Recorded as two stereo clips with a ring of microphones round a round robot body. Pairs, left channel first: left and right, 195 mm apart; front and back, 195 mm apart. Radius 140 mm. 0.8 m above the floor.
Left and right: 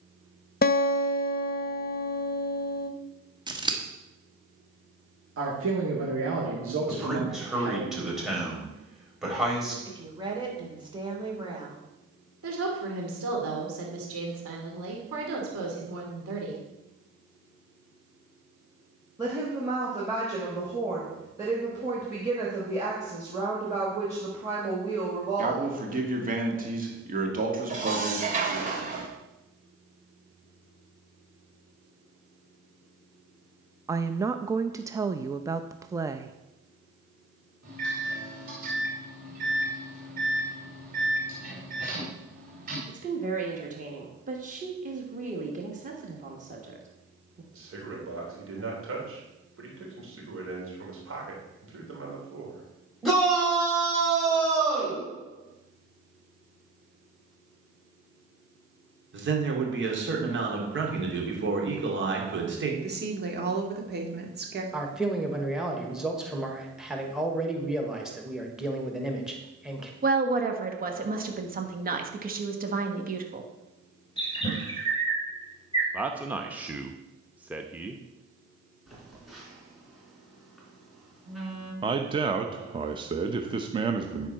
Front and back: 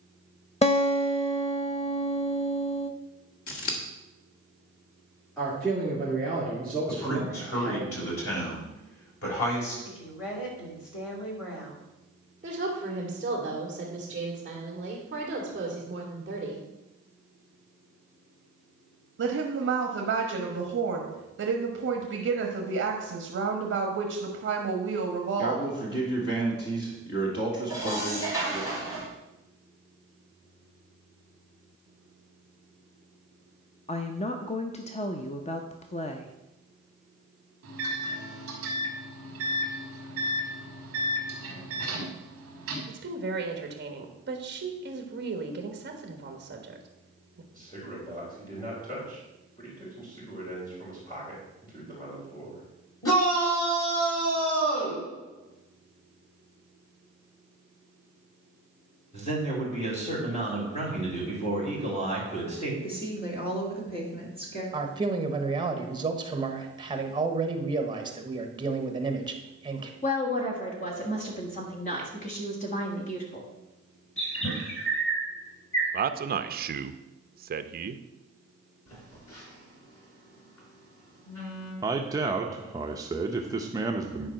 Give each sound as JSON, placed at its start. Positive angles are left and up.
{"t": 0.6, "sound": "a guitar", "azimuth_deg": 55, "distance_m": 0.9}
{"t": 3.5, "sound": "scissors", "azimuth_deg": -20, "distance_m": 1.5}
{"t": 5.4, "sound": "a man speaking", "azimuth_deg": -85, "distance_m": 1.9}
{"t": 6.9, "sound": "a man speaking", "azimuth_deg": 0, "distance_m": 4.0}
{"t": 9.8, "sound": "a woman speaking", "azimuth_deg": -20, "distance_m": 3.5}
{"t": 12.4, "sound": "a woman speaking", "azimuth_deg": -115, "distance_m": 2.5}
{"t": 19.2, "sound": "a woman speaking", "azimuth_deg": -165, "distance_m": 1.1}
{"t": 25.4, "sound": "a man speaking", "azimuth_deg": -45, "distance_m": 2.5}
{"t": 27.7, "sound": "dishes clattering", "azimuth_deg": -35, "distance_m": 3.0}
{"t": 33.9, "sound": "a woman speaking", "azimuth_deg": -25, "distance_m": 0.5}
{"t": 37.6, "sound": "a microwave", "azimuth_deg": -150, "distance_m": 2.0}
{"t": 42.9, "sound": "a woman speaking", "azimuth_deg": -145, "distance_m": 1.2}
{"t": 47.5, "sound": "a man speaking", "azimuth_deg": -75, "distance_m": 3.0}
{"t": 53.0, "sound": "a shout", "azimuth_deg": 0, "distance_m": 5.0}
{"t": 59.1, "sound": "a man speaking", "azimuth_deg": -65, "distance_m": 3.0}
{"t": 62.8, "sound": "a woman speaking", "azimuth_deg": -55, "distance_m": 2.0}
{"t": 64.7, "sound": "a man speaking", "azimuth_deg": -175, "distance_m": 1.1}
{"t": 70.0, "sound": "a woman speaking", "azimuth_deg": -55, "distance_m": 1.4}
{"t": 74.2, "sound": "a bird", "azimuth_deg": 20, "distance_m": 4.0}
{"t": 75.9, "sound": "a man speaking", "azimuth_deg": -170, "distance_m": 0.6}
{"t": 78.9, "sound": "a phone buzzing", "azimuth_deg": 0, "distance_m": 4.0}
{"t": 81.8, "sound": "a man speaking", "azimuth_deg": -125, "distance_m": 0.6}